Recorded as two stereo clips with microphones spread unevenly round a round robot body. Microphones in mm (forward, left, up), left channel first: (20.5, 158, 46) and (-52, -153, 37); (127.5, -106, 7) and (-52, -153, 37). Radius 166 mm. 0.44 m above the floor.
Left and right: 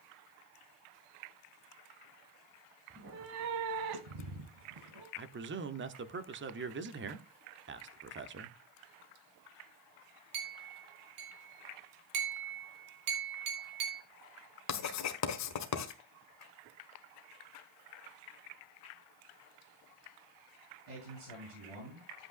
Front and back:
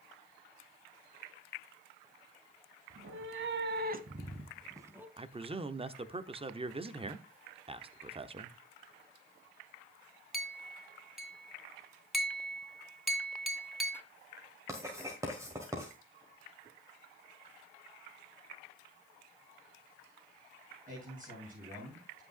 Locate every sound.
2.9 s a cat meowing: 165° right, 1.6 m; by 5.1 s 85° right, 1.9 m
5.2 s a man speaking: 110° right, 0.9 m
10.3 s a clink: 75° right, 3.5 m
14.7 s writing: 110° left, 1.3 m
20.9 s a man speaking: 120° right, 7 m